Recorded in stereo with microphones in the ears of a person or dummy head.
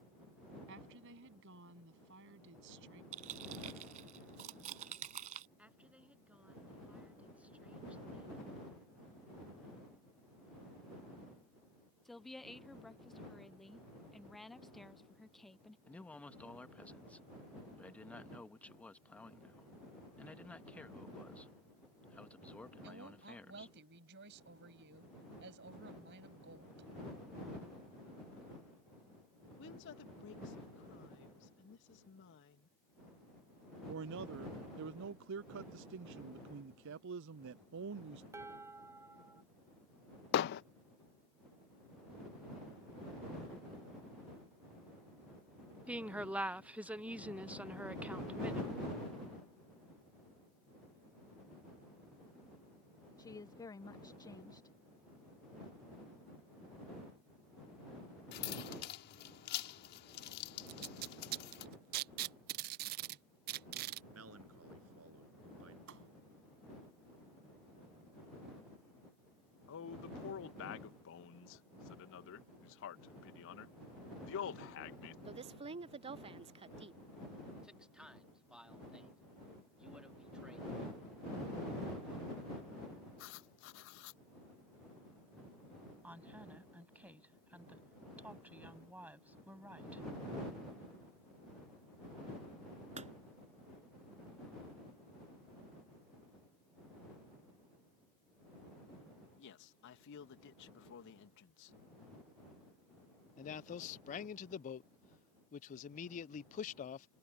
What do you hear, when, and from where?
0.7 s a woman speaking: 65° right (ahead or behind)
3.1 s crushing: 40° right (ahead or behind)
5.6 s a woman speaking: 10° right (ahead or behind)
12.1 s a woman speaking: 5° left (ahead or behind)
15.9 s a man speaking: 5° left (ahead or behind)
22.8 s a woman speaking: 60° right (ahead or behind)
29.6 s a woman speaking: 70° left (ahead or behind)
33.9 s a man speaking: 70° right (ahead or behind)
38.3 s dishes clattering: 15° right (ahead or behind)
40.3 s hammering: 55° left (ahead or behind)
45.9 s a woman speaking: 10° right (ahead or behind)
53.2 s a woman speaking: 20° left (ahead or behind)
58.3 s keys jangling: 55° left (ahead or behind)
60.7 s tape being pulled: 50° right (ahead or behind)
64.1 s a man speaking: 80° right
65.9 s a thud: 70° right (ahead or behind)
69.7 s a man speaking: 75° left (ahead or behind)
75.2 s a woman speaking: 30° right (ahead or behind)
77.6 s a man speaking: 5° right (ahead or behind)
83.2 s writing: 70° left (ahead or behind)
86.0 s a woman speaking: 10° right (ahead or behind)
93.0 s a door slam: 40° right (ahead or behind)
99.4 s a man speaking: 70° left (ahead or behind)
103.4 s a man speaking: 45° left (ahead or behind)